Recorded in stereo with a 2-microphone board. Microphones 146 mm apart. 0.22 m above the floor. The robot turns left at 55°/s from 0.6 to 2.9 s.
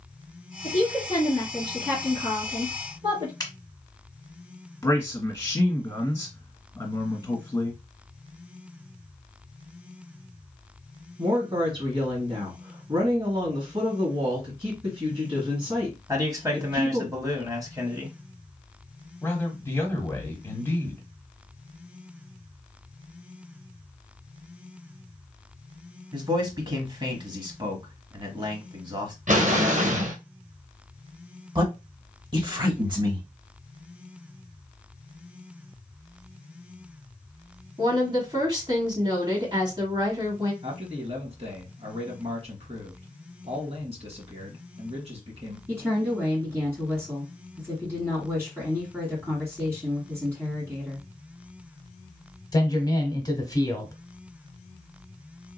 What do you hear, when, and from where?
0.6 s a woman speaking: 65° left, 2 m; by 3.3 s 55° right, 2 m
3.4 s a finger snap: 30° left (ahead or behind), 1.2 m
4.8 s a man speaking: 15° left (ahead or behind), 1.7 m
11.2 s a woman speaking: 40° right (ahead or behind), 1.6 m
16.1 s a man speaking: 25° right (ahead or behind), 1.1 m
19.2 s a man speaking: 15° left (ahead or behind), 1.4 m
26.1 s a man speaking: 35° right (ahead or behind), 1.3 m
29.3 s an explosion: 60° right (ahead or behind), 1.0 m
31.6 s a man speaking: 30° right (ahead or behind), 1.5 m
37.8 s a woman speaking: 30° right (ahead or behind), 1.9 m
40.6 s a man speaking: 45° right (ahead or behind), 1.8 m
45.7 s a woman speaking: 20° right (ahead or behind), 1.9 m
52.5 s a man speaking: 30° left (ahead or behind), 1.1 m